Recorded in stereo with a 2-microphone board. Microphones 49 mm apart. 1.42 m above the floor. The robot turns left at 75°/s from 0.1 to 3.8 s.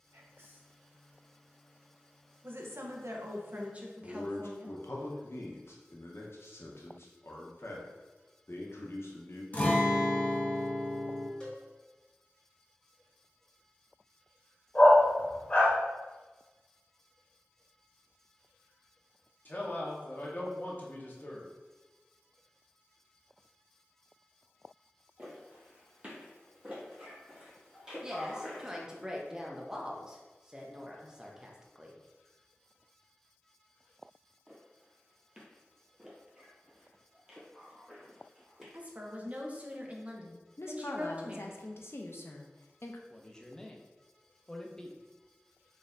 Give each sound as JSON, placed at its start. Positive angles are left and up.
{"t": 0.1, "sound": "whispering", "azimuth_deg": -100, "distance_m": 1.1}
{"t": 2.4, "sound": "a woman speaking", "azimuth_deg": -50, "distance_m": 0.7}
{"t": 4.0, "sound": "a man speaking", "side_deg": 60, "distance_m": 0.8}
{"t": 9.5, "sound": "a guitar", "side_deg": 30, "distance_m": 0.7}
{"t": 11.4, "sound": "a cowbell", "side_deg": 20, "distance_m": 1.9}
{"t": 14.8, "sound": "a dog barking", "side_deg": 25, "distance_m": 1.2}
{"t": 19.4, "sound": "a man speaking", "side_deg": 40, "distance_m": 1.0}
{"t": 25.2, "sound": "footsteps", "side_deg": -35, "distance_m": 1.8}
{"t": 28.0, "sound": "a woman speaking", "side_deg": -15, "distance_m": 0.8}
{"t": 34.5, "sound": "footsteps", "side_deg": -10, "distance_m": 1.8}
{"t": 38.7, "sound": "a woman speaking", "side_deg": -30, "distance_m": 0.7}
{"t": 40.6, "sound": "a woman speaking", "side_deg": 60, "distance_m": 0.5}
{"t": 43.1, "sound": "a man speaking", "side_deg": 15, "distance_m": 0.5}